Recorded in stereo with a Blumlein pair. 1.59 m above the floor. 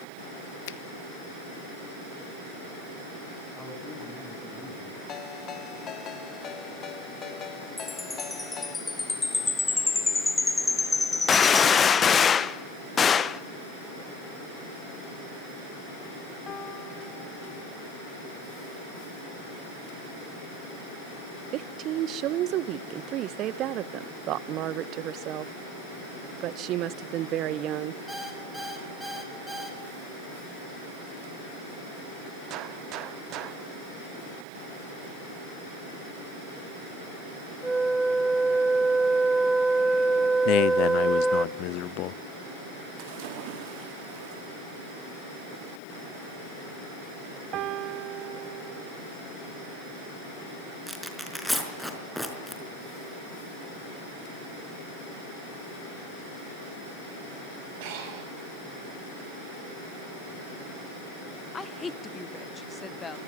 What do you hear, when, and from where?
0.7 s a finger snap: 55° left, 1.5 m
3.6 s a man speaking: 10° left, 10 m
5.1 s a ringtone: 25° left, 3 m
7.8 s a chime: 10° left, 1.7 m
11.3 s a gunshot: 20° left, 1.3 m
16.5 s a piano: 20° left, 6.5 m
21.5 s a woman speaking: 35° right, 1.3 m
28.1 s an alarm clock: 5° right, 5 m
32.5 s a gunshot: 35° right, 0.9 m
37.6 s a flute: 10° right, 1.0 m
40.5 s a man speaking: 40° left, 0.7 m
43.0 s a splash: 45° right, 4.5 m
47.5 s a piano: 35° right, 1.1 m
50.9 s tearing paper: straight ahead, 4.5 m
57.8 s breathing: 50° right, 8 m
61.5 s a woman speaking: 15° left, 1.6 m